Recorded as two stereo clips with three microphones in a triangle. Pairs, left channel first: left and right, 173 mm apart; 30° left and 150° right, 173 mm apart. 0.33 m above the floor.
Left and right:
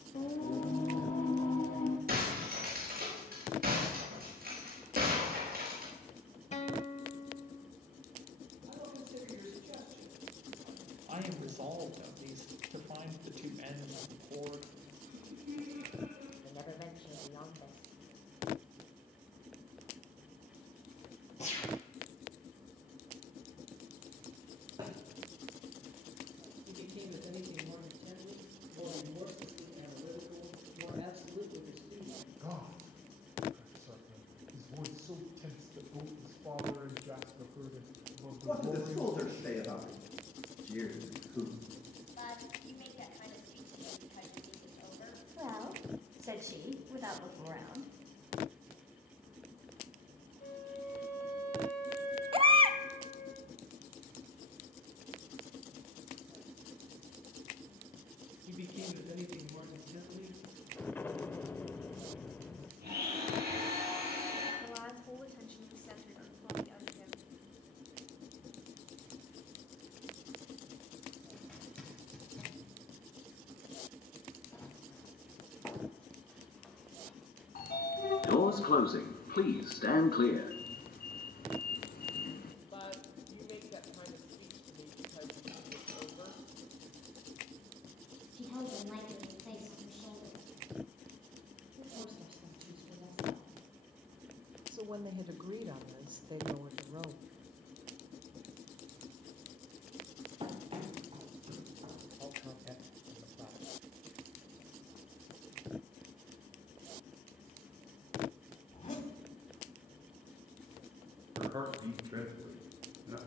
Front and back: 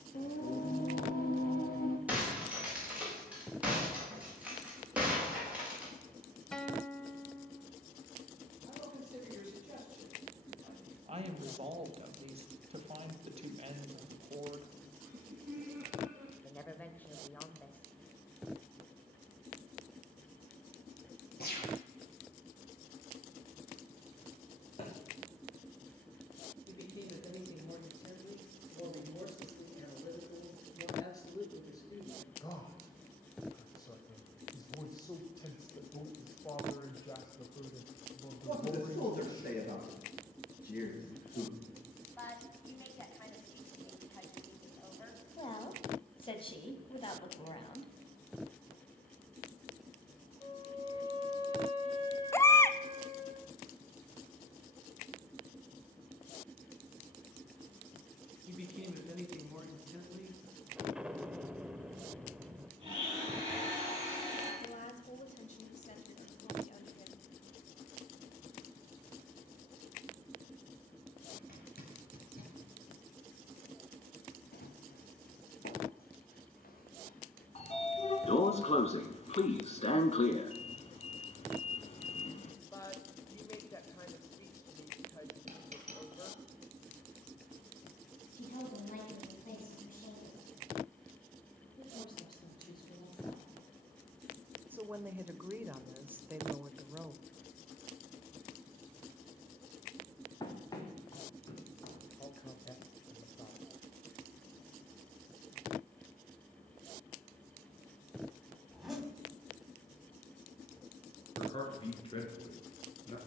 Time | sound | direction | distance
0.1 | singing | 55° left | 2.5 m
2.1 | breaking glass | 70° right | 8.5 m
6.5 | a guitar | 115° left | 0.9 m
8.7 | a man speaking | 65° right | 9 m
11.1 | a woman speaking | 115° right | 1.4 m
15.0 | laughter | 75° right | 4 m
16.4 | a woman speaking | 100° left | 1.2 m
21.4 | a gunshot | 45° left | 5 m
24.8 | a thud | 25° right | 5 m
26.7 | a man speaking | 40° right | 4.5 m
32.4 | a man speaking | 25° right | 1.4 m
38.4 | a man speaking | 15° left | 5.5 m
42.2 | a woman speaking | 105° left | 3 m
45.4 | a woman speaking | 20° right | 2 m
50.4 | a flute | 90° left | 4.5 m
52.3 | a baby crying | 45° right | 0.6 m
58.5 | a man speaking | 60° right | 3.5 m
60.8 | an explosion | 140° left | 0.7 m
62.8 | a blender | 90° right | 7.5 m
64.6 | a woman speaking | 10° left | 1.9 m
71.3 | a zipper | 5° left | 6 m
74.5 | running footsteps | 15° left | 2.5 m
77.5 | a sliding door | 75° left | 0.9 m
82.7 | a woman speaking | 80° left | 1.1 m
85.5 | a dropped coin | 105° right | 3 m
88.3 | a woman speaking | straight ahead | 3 m
91.8 | a woman speaking | 35° right | 5 m
94.7 | a woman speaking | 85° right | 0.9 m
100.4 | running footsteps | 35° right | 2.5 m
102.2 | a man speaking | 15° right | 1.1 m
108.7 | a zipper | 120° left | 2 m
111.4 | a man speaking | 25° right | 4.5 m